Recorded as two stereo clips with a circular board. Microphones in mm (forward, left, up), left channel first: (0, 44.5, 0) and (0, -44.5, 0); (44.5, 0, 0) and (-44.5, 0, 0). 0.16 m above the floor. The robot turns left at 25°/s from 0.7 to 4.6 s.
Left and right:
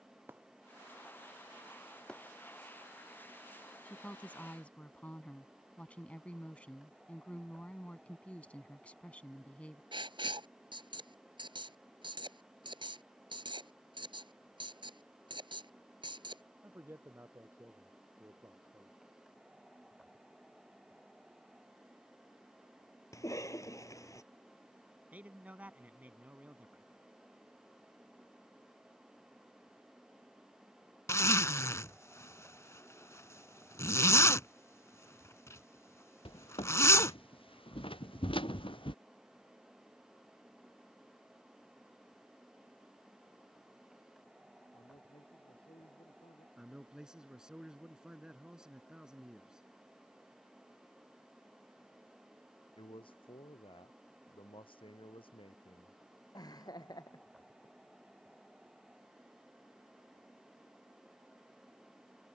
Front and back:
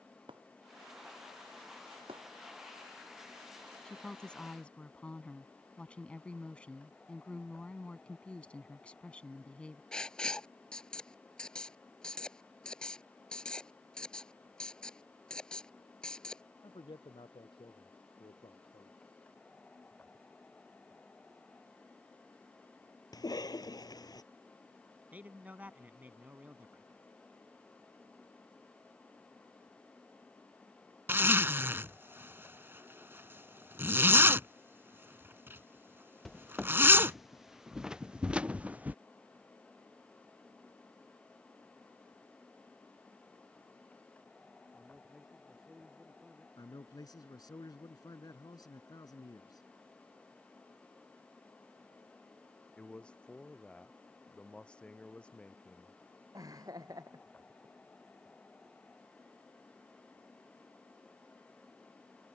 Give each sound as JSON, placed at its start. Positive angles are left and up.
{"t": 0.3, "sound": "breaking glass", "azimuth_deg": -155}
{"t": 3.9, "sound": "a woman speaking", "azimuth_deg": 65}
{"t": 9.9, "sound": "writing", "azimuth_deg": -80}
{"t": 16.6, "sound": "a man speaking", "azimuth_deg": -25}
{"t": 23.1, "sound": "a cough", "azimuth_deg": 40}
{"t": 25.1, "sound": "a man speaking", "azimuth_deg": -135}
{"t": 31.1, "sound": "a zipper", "azimuth_deg": 130}
{"t": 36.2, "sound": "footsteps", "azimuth_deg": 85}
{"t": 44.7, "sound": "a man speaking", "azimuth_deg": 90}
{"t": 46.6, "sound": "a man speaking", "azimuth_deg": -10}
{"t": 52.8, "sound": "a man speaking", "azimuth_deg": 80}
{"t": 56.3, "sound": "laughter", "azimuth_deg": 130}